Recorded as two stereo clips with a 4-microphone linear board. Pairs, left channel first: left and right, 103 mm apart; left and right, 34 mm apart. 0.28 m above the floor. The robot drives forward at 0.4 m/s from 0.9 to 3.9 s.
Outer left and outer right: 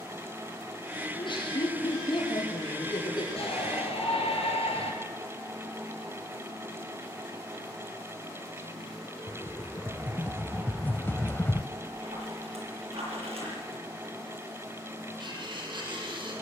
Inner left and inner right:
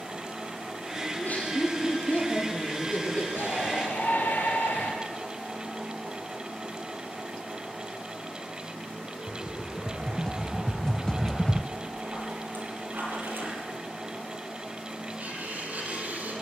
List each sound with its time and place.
1.1 s laughter: 50° left (ahead or behind), 6.5 m; by 3.3 s 45° left (ahead or behind), 7 m
3.4 s a shout: 70° left (ahead or behind), 6.5 m; by 4.9 s 65° left (ahead or behind), 7 m
9.3 s a rattle: 20° left (ahead or behind), 0.8 m
11.7 s a splash: 75° right (ahead or behind), 8 m
15.2 s cutlery clinking: 50° right (ahead or behind), 6.5 m